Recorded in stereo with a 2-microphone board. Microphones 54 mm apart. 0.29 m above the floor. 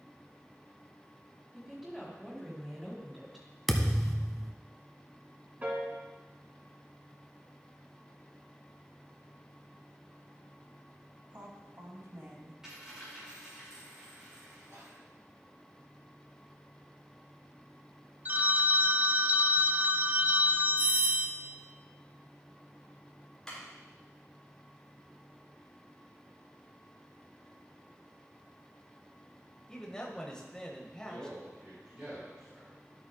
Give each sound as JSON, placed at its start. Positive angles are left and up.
{"t": 1.5, "sound": "a woman speaking", "side_deg": -5, "distance_m": 2.0}
{"t": 3.7, "sound": "a thud", "side_deg": 5, "distance_m": 0.8}
{"t": 5.6, "sound": "a piano", "side_deg": -25, "distance_m": 1.3}
{"t": 11.3, "sound": "a woman speaking", "side_deg": -50, "distance_m": 1.8}
{"t": 12.6, "sound": "a dropped coin", "side_deg": -10, "distance_m": 4.5}
{"t": 14.7, "sound": "whispering", "side_deg": -65, "distance_m": 2.5}
{"t": 18.2, "sound": "a phone ringing", "side_deg": -35, "distance_m": 0.5}
{"t": 20.8, "sound": "a doorbell", "side_deg": -55, "distance_m": 3.5}
{"t": 23.5, "sound": "a clap", "side_deg": 10, "distance_m": 4.0}
{"t": 29.7, "sound": "a man speaking", "side_deg": 15, "distance_m": 1.1}
{"t": 31.1, "sound": "a man speaking", "side_deg": -15, "distance_m": 3.0}